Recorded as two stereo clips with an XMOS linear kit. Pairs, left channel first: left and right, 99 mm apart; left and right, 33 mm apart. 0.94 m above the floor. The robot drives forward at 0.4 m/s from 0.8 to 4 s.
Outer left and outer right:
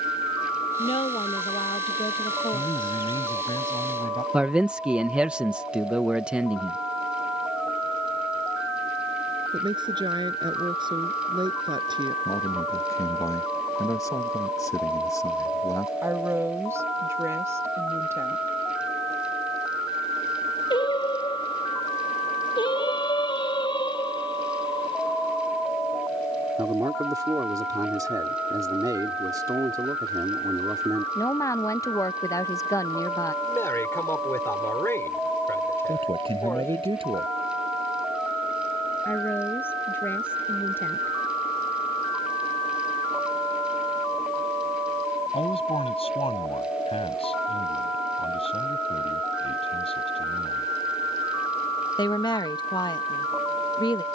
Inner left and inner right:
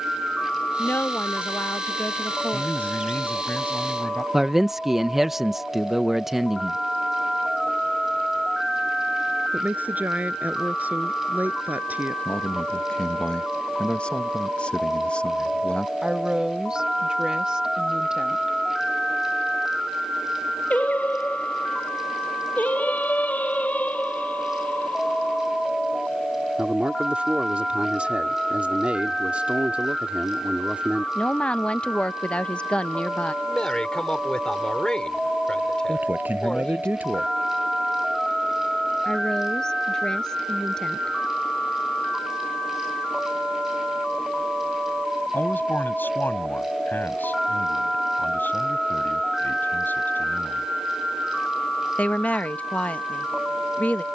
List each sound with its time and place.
0.8 s a woman speaking: 60° left (ahead or behind); by 3.0 s 45° left (ahead or behind)
2.5 s a man speaking: 50° left (ahead or behind); by 4.2 s 45° left (ahead or behind)
4.3 s a man speaking: 10° right (ahead or behind)
9.5 s a woman speaking: 50° right (ahead or behind)
12.2 s a man speaking: 30° left (ahead or behind)
16.0 s a woman speaking: 25° right (ahead or behind)
20.7 s singing: 50° left (ahead or behind)
26.6 s a man speaking: 35° right (ahead or behind)
31.1 s a woman speaking: 30° left (ahead or behind)
33.4 s a man speaking: 25° left (ahead or behind)
35.9 s a man speaking: 60° right (ahead or behind)
39.0 s a woman speaking: 20° left (ahead or behind)
45.3 s a man speaking: 70° left (ahead or behind)
52.0 s a woman speaking: 45° left (ahead or behind)